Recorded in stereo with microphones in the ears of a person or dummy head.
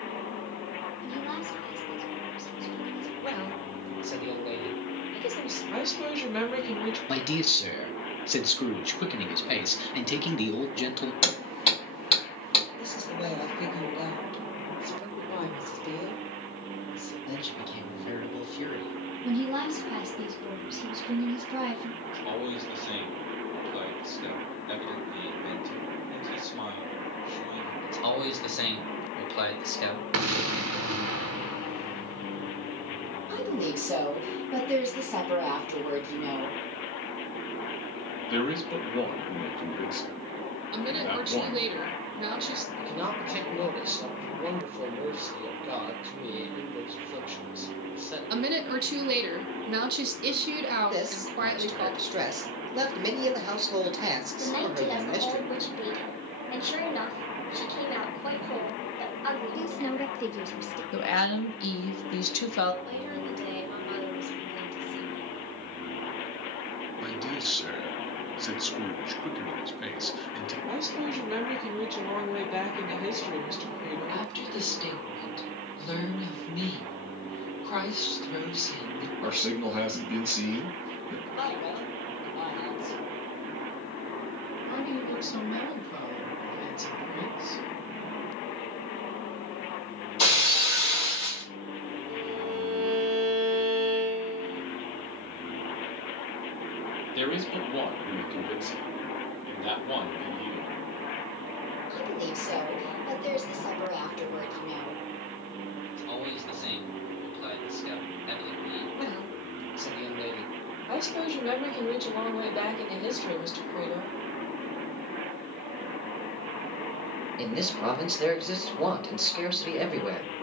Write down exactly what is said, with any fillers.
Well, said the old lady, I guess I, s- I suppose your memory can reach. My dear sir, said Scrooge, quickening his pace, and taking the old gentle. This is the way I figured it out. So goodbye, Missus Dale. Then she became a veritable fury. When he last passed these words, he was bringing his bride from. Always the same, replied the scout, evidently inventive, and he smiled, showing. It's always the same, replied the scout. I believe so, but there's the supper afterward, you know. There is but one who may convince him. A minute or two one... later, now she's. I cannot but take notice of the wonderful mercy of God to me in those afflictions. Said a minute or two later, Malchus issued out this, and quietly followed. Stress left many of the household tasks the for her young mistress. The night did as the old witch bade her, and sure enough, she came out quite whole, but ugly. These snowed up figures were still. So Adam, Eve, these two fellows. Later in the day, my mother was beginning to see me. My dear sir, said Scrooge, quickening his pace, and t- I suppose your memory can reach a long way back into history, Mister Credo. After the statement, learn of me. Christ throws in the... Our signal hasn't been seen. Goodbye, Gretel. Goodbye, Hans. Why do you look so melancholy, my handsome prince? There is but one who may convince him, and that one be you. I believe so, but there's the supper afterward, you know. It's always the same, replied the scout, evidently. Well, said the young lady, I suppose your memory can reach a long way back into history, Mister Credo. In this province there exists want and scarcity everywhere.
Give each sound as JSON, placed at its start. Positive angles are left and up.
{"t": 1.0, "sound": "a woman speaking", "side_deg": 40, "distance_m": 2.5}
{"t": 3.2, "sound": "a man speaking", "side_deg": 30, "distance_m": 0.7}
{"t": 5.7, "sound": "a woman speaking", "side_deg": 5, "distance_m": 1.3}
{"t": 7.1, "sound": "a man speaking", "side_deg": 35, "distance_m": 0.8}
{"t": 11.2, "sound": "hammering", "side_deg": 35, "distance_m": 2.5}
{"t": 12.8, "sound": "a woman speaking", "side_deg": 30, "distance_m": 2.0}
{"t": 15.2, "sound": "a woman speaking", "side_deg": 40, "distance_m": 0.8}
{"t": 17.2, "sound": "a man speaking", "side_deg": 30, "distance_m": 1.9}
{"t": 19.2, "sound": "a woman speaking", "side_deg": -20, "distance_m": 1.0}
{"t": 22.0, "sound": "a man speaking", "side_deg": 50, "distance_m": 1.2}
{"t": 27.8, "sound": "a man speaking", "side_deg": 75, "distance_m": 1.0}
{"t": 30.1, "sound": "an explosion", "side_deg": -80, "distance_m": 0.6}
{"t": 33.3, "sound": "a woman speaking", "side_deg": 15, "distance_m": 2.5}
{"t": 38.3, "sound": "a man speaking", "side_deg": 25, "distance_m": 0.9}
{"t": 40.7, "sound": "a woman speaking", "side_deg": -25, "distance_m": 0.7}
{"t": 42.8, "sound": "a man speaking", "side_deg": -10, "distance_m": 1.0}
{"t": 48.3, "sound": "a woman speaking", "side_deg": -50, "distance_m": 0.5}
{"t": 50.9, "sound": "a man speaking", "side_deg": -20, "distance_m": 0.8}
{"t": 54.4, "sound": "a woman speaking", "side_deg": 20, "distance_m": 1.5}
{"t": 59.5, "sound": "a woman speaking", "side_deg": 15, "distance_m": 0.6}
{"t": 60.9, "sound": "a woman speaking", "side_deg": 75, "distance_m": 0.5}
{"t": 62.8, "sound": "a woman speaking", "side_deg": 40, "distance_m": 2.5}
{"t": 67.0, "sound": "a man speaking", "side_deg": 5, "distance_m": 0.7}
{"t": 70.7, "sound": "a woman speaking", "side_deg": 0, "distance_m": 1.6}
{"t": 74.1, "sound": "a woman speaking", "side_deg": 25, "distance_m": 2.5}
{"t": 79.2, "sound": "a man speaking", "side_deg": 5, "distance_m": 2.0}
{"t": 81.3, "sound": "a man speaking", "side_deg": 60, "distance_m": 0.9}
{"t": 84.6, "sound": "a woman speaking", "side_deg": 40, "distance_m": 2.0}
{"t": 90.2, "sound": "breaking glass", "side_deg": 35, "distance_m": 2.5}
{"t": 92.1, "sound": "a violin", "side_deg": -70, "distance_m": 0.6}
{"t": 97.1, "sound": "a man speaking", "side_deg": 35, "distance_m": 2.0}
{"t": 101.9, "sound": "a woman speaking", "side_deg": 40, "distance_m": 1.6}
{"t": 105.9, "sound": "a man speaking", "side_deg": 10, "distance_m": 2.5}
{"t": 109.0, "sound": "a man speaking", "side_deg": 35, "distance_m": 1.3}
{"t": 110.9, "sound": "a woman speaking", "side_deg": 30, "distance_m": 2.0}
{"t": 117.4, "sound": "a man speaking", "side_deg": 0, "distance_m": 1.2}